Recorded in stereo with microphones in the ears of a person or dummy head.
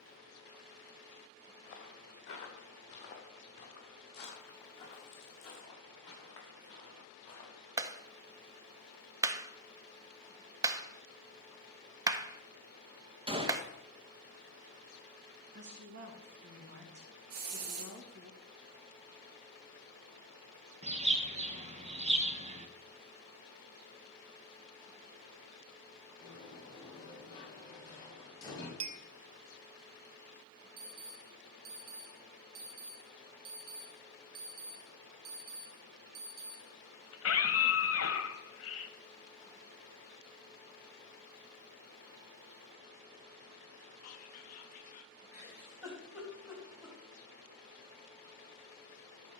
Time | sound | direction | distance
1.7 | footsteps | 45° left (ahead or behind) | 3 m
7.8 | a clap | 20° right (ahead or behind) | 0.7 m
13.3 | a gunshot | 25° right (ahead or behind) | 1.0 m
15.5 | a woman speaking | 55° right (ahead or behind) | 1.8 m
17.3 | a hiss | 80° right | 1.3 m
20.8 | a bird | 35° right (ahead or behind) | 0.9 m
26.2 | a sliding door | 20° left (ahead or behind) | 4 m
28.8 | a clink | 35° right (ahead or behind) | 0.9 m
30.8 | an alarm | 80° right | 1.7 m
37.1 | a scream | 65° left (ahead or behind) | 1.3 m
44.0 | whispering | 45° left (ahead or behind) | 1.4 m
45.3 | a giggle | 5° right (ahead or behind) | 4.5 m